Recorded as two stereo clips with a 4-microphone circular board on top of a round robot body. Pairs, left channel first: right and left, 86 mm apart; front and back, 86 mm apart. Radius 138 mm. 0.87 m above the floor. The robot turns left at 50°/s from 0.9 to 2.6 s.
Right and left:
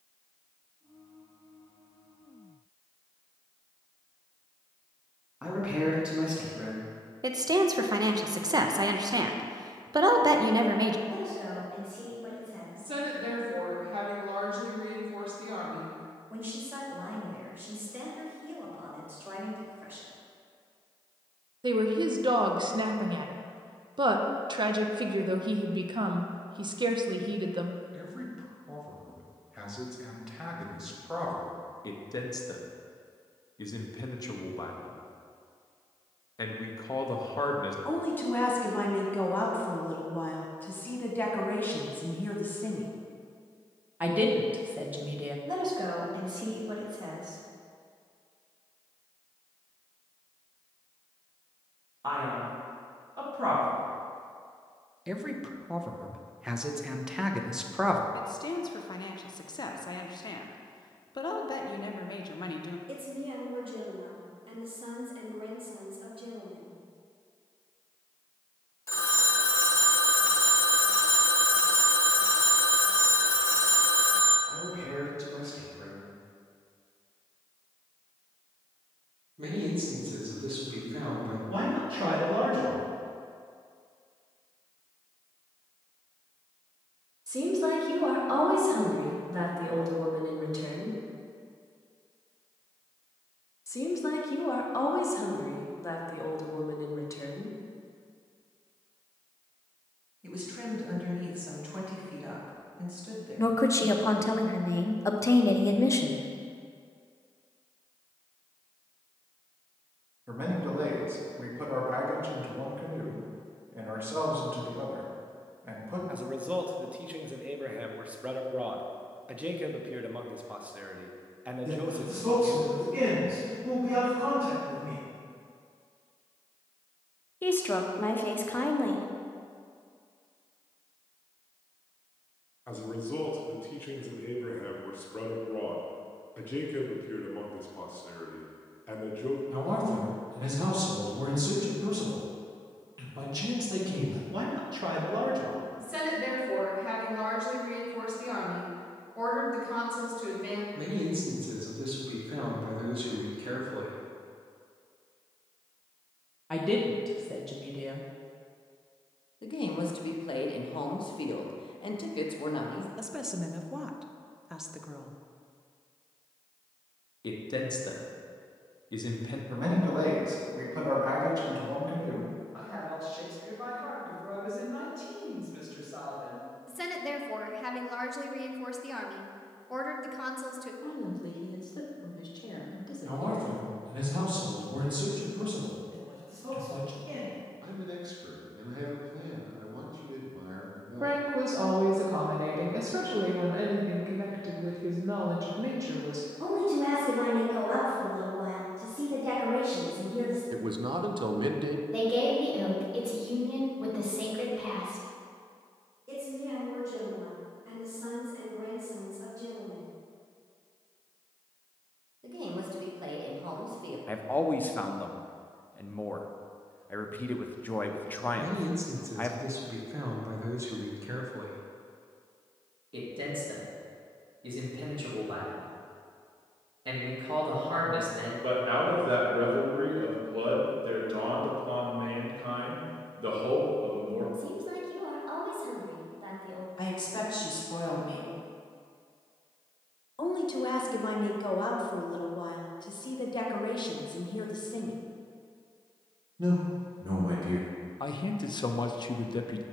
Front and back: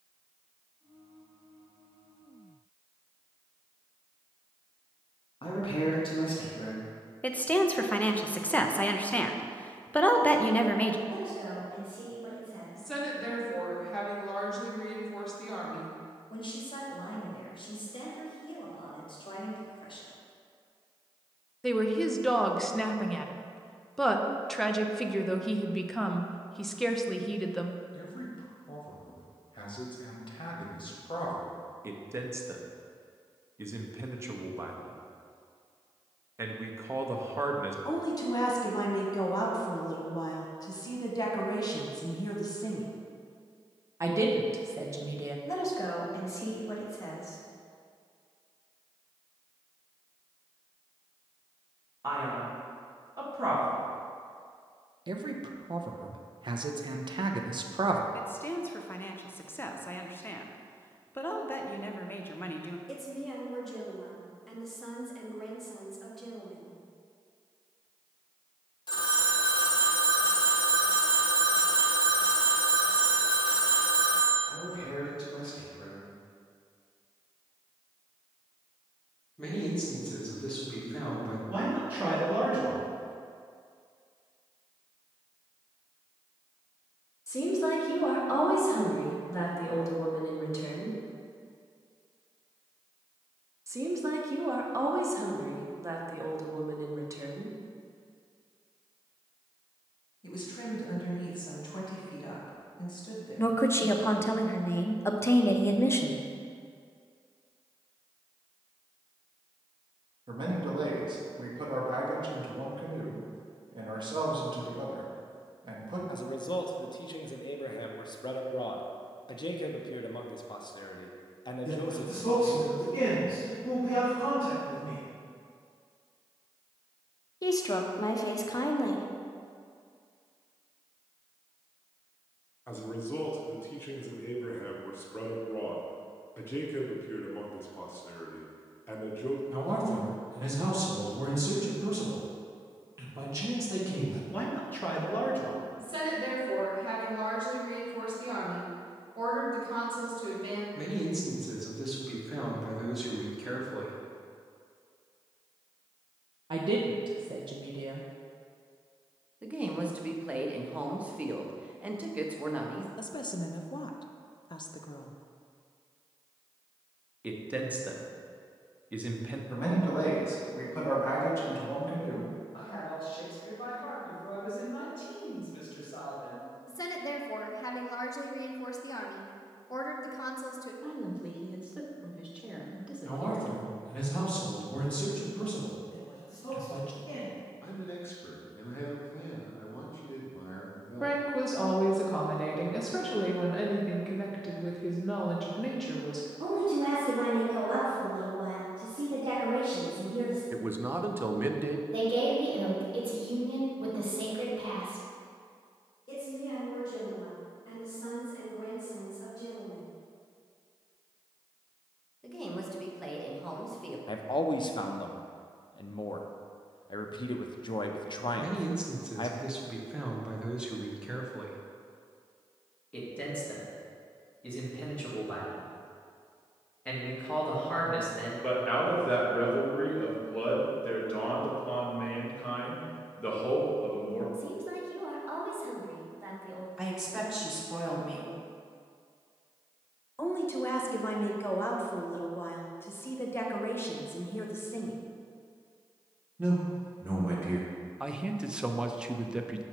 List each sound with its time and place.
5.4 s a man speaking: 15° left, 1.6 m
7.2 s a woman speaking: 65° left, 0.6 m
11.1 s a woman speaking: straight behind, 1.5 m
12.8 s a woman speaking: 85° left, 1.5 m
16.3 s a woman speaking: 20° left, 1.4 m
21.6 s a woman speaking: 85° left, 0.6 m
27.9 s a man speaking: 10° left, 1.3 m
31.8 s a man speaking: 125° right, 0.7 m
37.9 s a woman speaking: 25° right, 1.1 m
44.0 s a woman speaking: 150° left, 1.0 m
45.5 s a woman speaking: 55° left, 1.2 m
52.0 s a man speaking: 130° left, 1.7 m
55.1 s a man speaking: 175° left, 0.6 m
58.1 s a woman speaking: 65° right, 0.7 m
62.9 s a woman speaking: 85° left, 1.3 m
68.9 s a phone ringing: 30° right, 0.7 m
74.5 s a man speaking: 35° left, 2 m
79.4 s a man speaking: 75° left, 1.9 m
81.5 s a man speaking: 110° left, 1.8 m
87.3 s a woman speaking: 50° left, 1.7 m
93.7 s a woman speaking: 135° right, 1.0 m
100.2 s a woman speaking: 20° left, 1.7 m
103.4 s a woman speaking: 50° right, 0.6 m
110.3 s a man speaking: 155° left, 1.3 m
116.1 s a man speaking: 20° left, 0.7 m
121.7 s a man speaking: 25° left, 2 m
127.4 s a woman speaking: 30° right, 0.7 m
132.7 s a man speaking: 40° right, 1.0 m
139.5 s a man speaking: 130° left, 1.7 m
144.3 s a man speaking: 65° left, 1.2 m
145.8 s a woman speaking: 165° left, 2 m
150.8 s a man speaking: 90° left, 1.5 m
156.5 s a woman speaking: 175° right, 0.6 m
159.4 s a woman speaking: 105° right, 0.7 m
163.0 s a woman speaking: 5° left, 0.5 m
167.2 s a man speaking: 110° right, 0.9 m
169.5 s a man speaking: 55° left, 1.7 m
172.5 s a woman speaking: 30° left, 1.8 m
176.7 s a woman speaking: straight ahead, 0.8 m
180.8 s a woman speaking: 105° right, 1.3 m
183.0 s a man speaking: 75° left, 1.8 m
185.9 s a man speaking: 40° left, 1.3 m
187.6 s a man speaking: 55° left, 1.2 m
191.0 s a woman speaking: 85° left, 0.9 m
196.4 s a woman speaking: 150° left, 1.4 m
200.5 s a man speaking: 115° left, 0.5 m
201.9 s a woman speaking: 170° left, 1.8 m
206.1 s a woman speaking: 35° left, 2 m
212.2 s a woman speaking: 85° left, 1.1 m
214.1 s a man speaking: 20° right, 0.5 m
218.4 s a man speaking: 105° left, 0.8 m
222.9 s a man speaking: 75° left, 1.6 m
228.4 s a man speaking: 75° left, 1.5 m
234.3 s a woman speaking: 115° left, 1.2 m
236.8 s a woman speaking: 95° right, 1.3 m
240.2 s a woman speaking: 60° right, 0.9 m
246.4 s a man speaking: 115° left, 1.7 m
248.0 s a man speaking: 100° right, 0.6 m